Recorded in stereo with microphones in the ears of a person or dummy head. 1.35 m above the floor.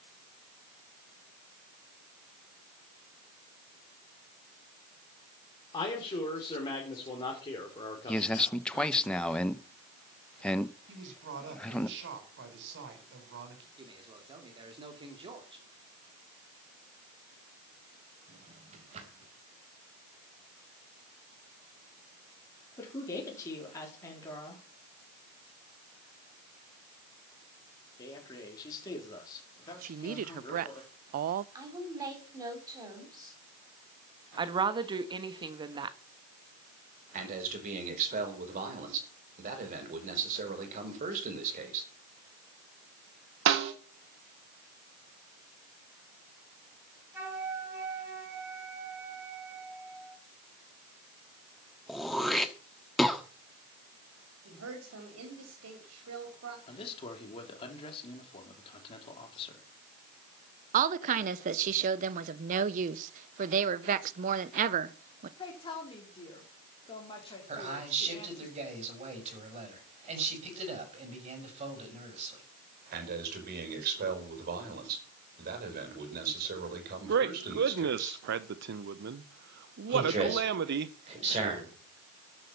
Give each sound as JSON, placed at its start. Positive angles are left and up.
{"t": 5.7, "sound": "a man speaking", "side_deg": 25, "distance_m": 3.5}
{"t": 8.1, "sound": "a man speaking", "side_deg": 5, "distance_m": 0.9}
{"t": 10.9, "sound": "a man speaking", "side_deg": -65, "distance_m": 4.5}
{"t": 13.8, "sound": "a man speaking", "side_deg": -25, "distance_m": 2.5}
{"t": 18.3, "sound": "a drawer", "side_deg": -35, "distance_m": 3.0}
{"t": 22.8, "sound": "a woman speaking", "side_deg": 15, "distance_m": 3.5}
{"t": 28.0, "sound": "a man speaking", "side_deg": 20, "distance_m": 4.0}
{"t": 29.8, "sound": "a woman speaking", "side_deg": -45, "distance_m": 0.6}
{"t": 31.6, "sound": "a woman speaking", "side_deg": -20, "distance_m": 6.5}
{"t": 34.4, "sound": "a woman speaking", "side_deg": -25, "distance_m": 1.4}
{"t": 37.1, "sound": "a man speaking", "side_deg": -45, "distance_m": 5.0}
{"t": 43.5, "sound": "a snare drum", "side_deg": -70, "distance_m": 1.9}
{"t": 47.1, "sound": "a flute", "side_deg": -10, "distance_m": 6.5}
{"t": 51.9, "sound": "throat clearing", "side_deg": 0, "distance_m": 1.3}
{"t": 54.5, "sound": "a woman speaking", "side_deg": -85, "distance_m": 3.5}
{"t": 56.7, "sound": "a man speaking", "side_deg": 30, "distance_m": 3.0}
{"t": 60.7, "sound": "a woman speaking", "side_deg": -45, "distance_m": 0.8}
{"t": 65.4, "sound": "a woman speaking", "side_deg": 30, "distance_m": 3.0}
{"t": 67.5, "sound": "a man speaking", "side_deg": -35, "distance_m": 6.5}
{"t": 72.9, "sound": "a man speaking", "side_deg": -50, "distance_m": 5.0}
{"t": 77.1, "sound": "a man speaking", "side_deg": -60, "distance_m": 0.9}
{"t": 79.9, "sound": "a man speaking", "side_deg": -35, "distance_m": 5.0}